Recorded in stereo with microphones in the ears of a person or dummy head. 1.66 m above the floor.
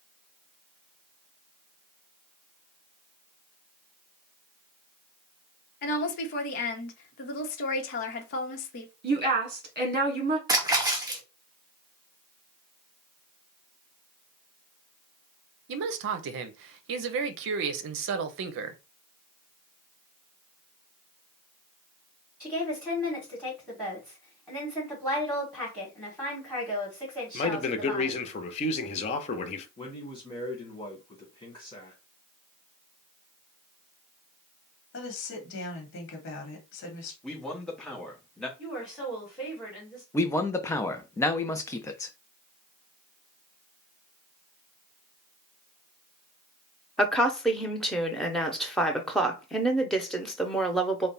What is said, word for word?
And almost before the end, the little storyteller had fallen asleep. You asked, and now you must... You must talk to him. He is a very curious and subtle thinker. She gave us ten minutes to take to the boats, and then sent the blighted old packet and a fine cargo of six-inch shells. Might have been a good reason for refusing his offer when he... When he was married in white with a pink sack. Let us sit down and think about it, said Miss... We won the power. Now... You are so ill-favored and this... We won the power. Now we must keep it. A costly hymn tune announced five o'clock, and in the distance the more lovable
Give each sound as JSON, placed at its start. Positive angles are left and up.
{"t": 5.8, "sound": "a woman speaking", "side_deg": 55, "distance_m": 1.0}
{"t": 9.0, "sound": "a woman speaking", "side_deg": -45, "distance_m": 1.3}
{"t": 10.5, "sound": "a splash", "side_deg": -15, "distance_m": 0.8}
{"t": 15.7, "sound": "a man speaking", "side_deg": -60, "distance_m": 0.7}
{"t": 22.4, "sound": "a woman speaking", "side_deg": 10, "distance_m": 2.5}
{"t": 27.3, "sound": "a man speaking", "side_deg": 35, "distance_m": 0.8}
{"t": 29.8, "sound": "a man speaking", "side_deg": 25, "distance_m": 1.7}
{"t": 34.9, "sound": "a woman speaking", "side_deg": 65, "distance_m": 1.3}
{"t": 37.2, "sound": "a man speaking", "side_deg": 5, "distance_m": 1.2}
{"t": 38.6, "sound": "a woman speaking", "side_deg": 5, "distance_m": 2.0}
{"t": 40.1, "sound": "a man speaking", "side_deg": 20, "distance_m": 0.5}
{"t": 47.0, "sound": "a woman speaking", "side_deg": 5, "distance_m": 0.8}